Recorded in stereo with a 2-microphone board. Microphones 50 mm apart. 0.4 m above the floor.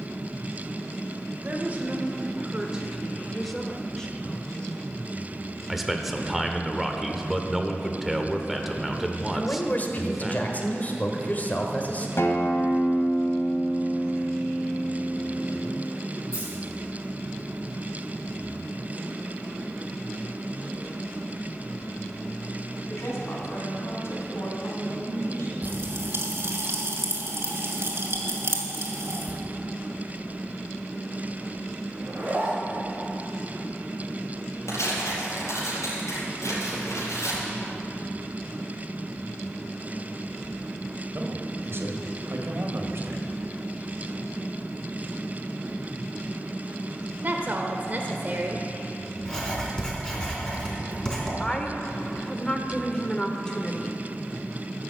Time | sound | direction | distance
1.4 | a woman speaking | 35° right (ahead or behind) | 1.6 m
5.7 | a man speaking | centre (ahead or behind) | 0.9 m
9.3 | a man speaking | 35° left (ahead or behind) | 1.4 m
12.2 | a guitar | 55° left (ahead or behind) | 1.9 m
16.3 | a dropped coin | 85° left | 5 m
22.9 | a woman speaking | 65° left (ahead or behind) | 3.5 m
25.6 | a pop | 55° right (ahead or behind) | 2.0 m
32.0 | a zipper | 20° right (ahead or behind) | 5.5 m
34.7 | tearing paper | 85° left | 4.5 m
41.1 | a man speaking | 55° right (ahead or behind) | 1.8 m
47.2 | a woman speaking | 40° right (ahead or behind) | 0.9 m
49.2 | writing | 15° left (ahead or behind) | 3.5 m
51.4 | a woman speaking | 20° left (ahead or behind) | 1.1 m